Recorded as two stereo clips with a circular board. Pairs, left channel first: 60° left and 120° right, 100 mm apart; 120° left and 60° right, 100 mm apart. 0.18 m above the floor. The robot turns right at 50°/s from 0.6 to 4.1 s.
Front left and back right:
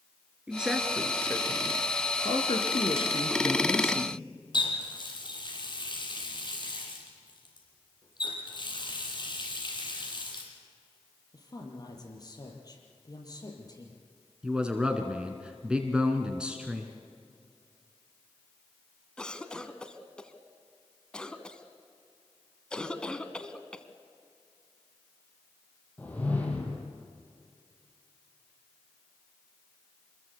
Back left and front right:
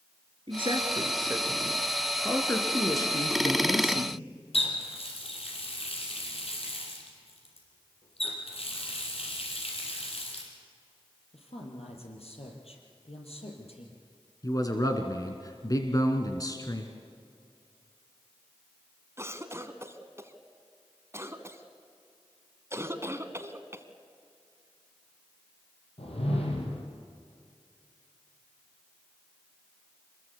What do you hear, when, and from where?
0.5 s a man speaking: 40° right, 3 m; by 4.3 s 135° left, 3 m
4.5 s a running tap: 105° left, 4 m
11.3 s a woman speaking: 110° left, 5 m
14.4 s a man speaking: 160° left, 1.9 m
19.2 s a cough: 15° right, 1.6 m
26.0 s a whoosh: 135° left, 4.5 m